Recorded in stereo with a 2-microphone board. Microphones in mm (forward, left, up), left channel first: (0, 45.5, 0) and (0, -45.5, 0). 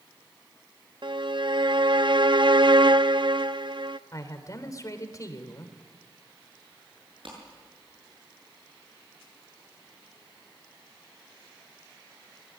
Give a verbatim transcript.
I have demonstrated to you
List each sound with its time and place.
1.0 s a violin: 60° right (ahead or behind), 0.6 m
4.1 s a man speaking: 35° left (ahead or behind), 2.5 m
7.2 s a clap: 70° right (ahead or behind), 8 m